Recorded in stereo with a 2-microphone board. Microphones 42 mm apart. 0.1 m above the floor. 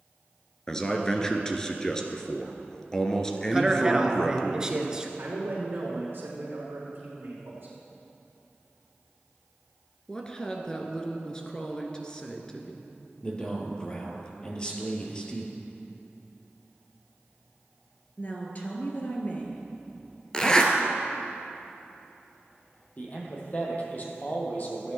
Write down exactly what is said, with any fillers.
As I ventured to suggest before, almost any Cut her head off, right? If she is. I will let no one except the governor keep me close. What had that little Miss Crawley to say to you? The dog growled and displayed his teeth. Now tell me that I may. The empathetic is always aware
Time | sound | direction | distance
0.7 | a man speaking | 15° left (ahead or behind) | 1.2 m
3.5 | a man speaking | 15° right (ahead or behind) | 1.2 m
5.2 | a man speaking | 55° right (ahead or behind) | 5 m
10.1 | a woman speaking | 20° left (ahead or behind) | 1.4 m
13.2 | a man speaking | 25° left (ahead or behind) | 2 m
18.2 | a woman speaking | 35° left (ahead or behind) | 2.5 m
20.3 | a zipper | 20° left (ahead or behind) | 1.4 m
23.0 | a man speaking | 40° left (ahead or behind) | 2.5 m